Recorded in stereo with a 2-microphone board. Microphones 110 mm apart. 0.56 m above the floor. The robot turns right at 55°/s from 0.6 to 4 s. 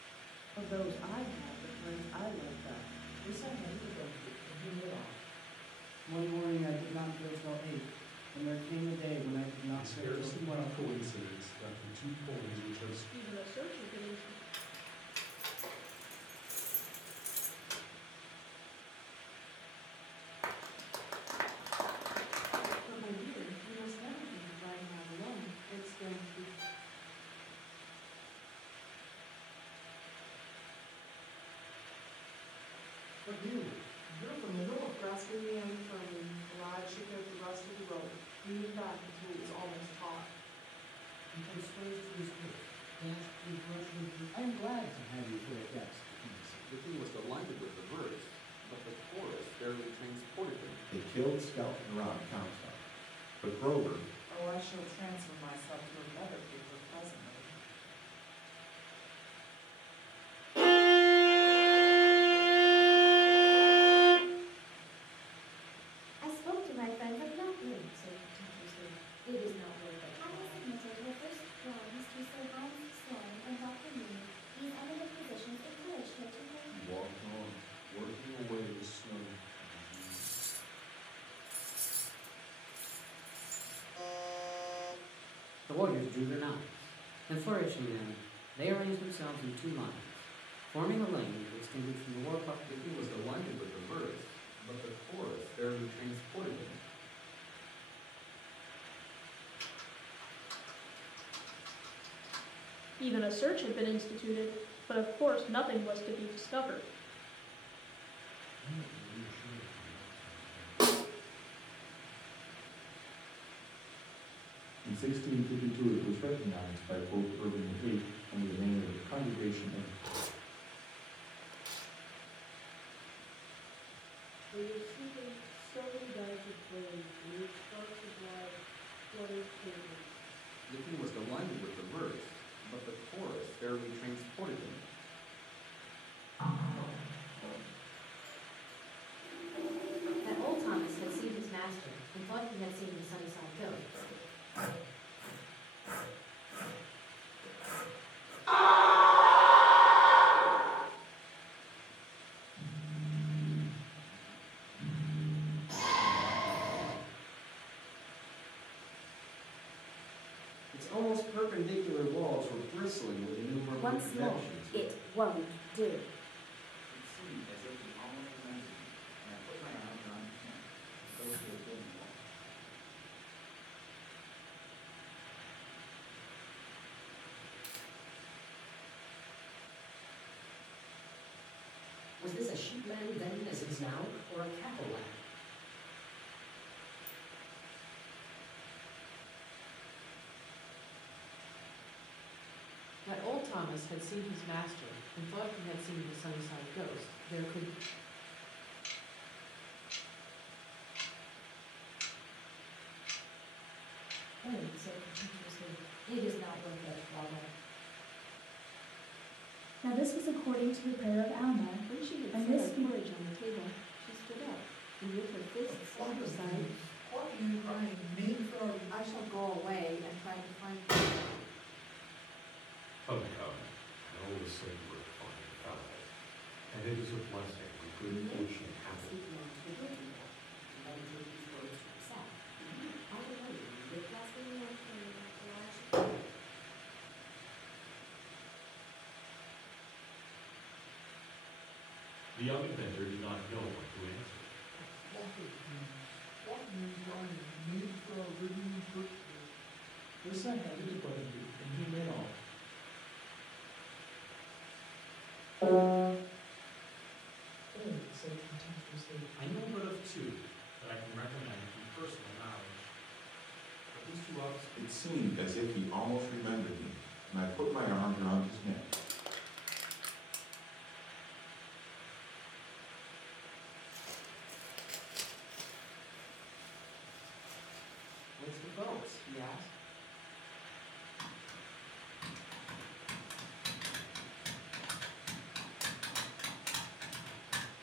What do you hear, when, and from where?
0.6 s a woman speaking: 15° left (ahead or behind), 0.7 m; by 3.1 s 20° right (ahead or behind), 0.7 m
3.2 s a woman speaking: 90° left, 2 m; by 5.2 s 135° left, 2 m
6.1 s a man speaking: 20° right (ahead or behind), 0.8 m
9.7 s a man speaking: 45° right (ahead or behind), 1.3 m
13.1 s a woman speaking: 10° left (ahead or behind), 0.8 m
14.5 s keys jangling: 30° left (ahead or behind), 1.2 m
20.4 s a clap: 30° right (ahead or behind), 0.7 m
22.9 s a woman speaking: 35° left (ahead or behind), 1.1 m
26.6 s a violin: 25° right (ahead or behind), 0.9 m
33.3 s a man speaking: 20° right (ahead or behind), 1.6 m
35.0 s a woman speaking: 15° left (ahead or behind), 1.9 m
41.3 s a man speaking: 20° right (ahead or behind), 2 m
44.3 s a man speaking: 25° left (ahead or behind), 1.0 m
46.7 s a man speaking: 45° right (ahead or behind), 0.8 m
50.9 s a man speaking: 30° left (ahead or behind), 1.2 m
54.3 s a woman speaking: 20° left (ahead or behind), 1.2 m
60.5 s a violin: 35° right (ahead or behind), 1.1 m
66.2 s a woman speaking: 5° left (ahead or behind), 1.5 m
67.6 s a woman speaking: centre (ahead or behind), 1.9 m
70.2 s a woman speaking: 5° right (ahead or behind), 1.9 m
76.7 s a man speaking: 35° left (ahead or behind), 1.8 m
79.9 s cutlery clinking: 65° right (ahead or behind), 0.6 m
84.0 s a buzzer: 25° left (ahead or behind), 1.4 m
85.7 s a man speaking: 20° right (ahead or behind), 0.7 m
92.6 s a man speaking: 15° right (ahead or behind), 1.7 m
99.6 s typing on a keyboard: 20° left (ahead or behind), 2 m
103.0 s a woman speaking: 10° left (ahead or behind), 0.7 m
108.6 s a man speaking: 10° left (ahead or behind), 2.5 m
110.8 s a snare drum: 40° right (ahead or behind), 0.7 m
114.8 s a man speaking: 35° right (ahead or behind), 1.4 m
120.0 s tearing paper: 40° right (ahead or behind), 0.6 m
124.5 s a woman speaking: 50° left (ahead or behind), 1.8 m
130.7 s a man speaking: 5° left (ahead or behind), 0.6 m
136.4 s a running tap: 50° left (ahead or behind), 1.9 m
140.2 s a woman speaking: 10° left (ahead or behind), 2.5 m
143.9 s sawing: 20° left (ahead or behind), 1.3 m
148.5 s a scream: 5° left (ahead or behind), 0.9 m
152.6 s a phone buzzing: 15° right (ahead or behind), 1.5 m
155.7 s a shout: 5° left (ahead or behind), 1.3 m
160.7 s a man speaking: 5° left (ahead or behind), 1.2 m
163.8 s a woman speaking: 20° left (ahead or behind), 0.8 m
166.9 s a man speaking: 20° right (ahead or behind), 1.5 m
171.1 s a whoosh: 15° right (ahead or behind), 2 m
177.6 s a camera shutter: 10° right (ahead or behind), 0.8 m
182.2 s a man speaking: 5° left (ahead or behind), 2.5 m
187.1 s a ringtone: 40° right (ahead or behind), 1.5 m
193.1 s a woman speaking: 40° left (ahead or behind), 0.9 m
197.8 s ticking: 10° left (ahead or behind), 1.0 m
204.4 s a woman speaking: 45° left (ahead or behind), 2 m
209.8 s a woman speaking: 20° right (ahead or behind), 0.8 m
211.9 s a woman speaking: 10° left (ahead or behind), 0.7 m
215.7 s a man speaking: 20° left (ahead or behind), 2.5 m
218.9 s a woman speaking: centre (ahead or behind), 0.9 m
220.9 s a gunshot: 15° left (ahead or behind), 2.5 m
223.1 s a man speaking: 15° left (ahead or behind), 2.0 m
228.1 s a woman speaking: 50° right (ahead or behind), 1.6 m
234.1 s a woman speaking: 35° left (ahead or behind), 1.9 m
235.9 s hammering: 35° left (ahead or behind), 1.9 m
242.3 s a man speaking: 10° left (ahead or behind), 2 m
244.8 s a man speaking: 50° left (ahead or behind), 1.0 m
250.2 s a woman speaking: centre (ahead or behind), 1.2 m
255.6 s a piano: 20° left (ahead or behind), 2 m
257.7 s a woman speaking: 5° right (ahead or behind), 2.5 m
259.4 s a man speaking: 10° right (ahead or behind), 2.5 m
264.8 s a man speaking: 45° right (ahead or behind), 1.4 m
268.9 s crushing: 45° right (ahead or behind), 0.5 m
273.9 s footsteps: 25° right (ahead or behind), 0.7 m; by 278.3 s 25° left (ahead or behind), 1.9 m
278.4 s a man speaking: 20° left (ahead or behind), 0.9 m
281.2 s tapping: centre (ahead or behind), 2.5 m